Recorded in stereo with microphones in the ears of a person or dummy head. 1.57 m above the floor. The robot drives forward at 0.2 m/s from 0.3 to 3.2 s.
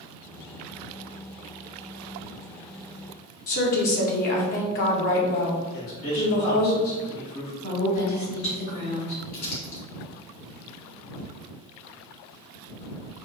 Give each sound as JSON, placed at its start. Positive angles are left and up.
{"t": 3.5, "sound": "a woman speaking", "side_deg": 40, "distance_m": 0.7}
{"t": 5.7, "sound": "a man speaking", "side_deg": 80, "distance_m": 1.4}
{"t": 7.6, "sound": "a woman speaking", "side_deg": 55, "distance_m": 1.8}
{"t": 9.3, "sound": "crumpling", "side_deg": 50, "distance_m": 1.7}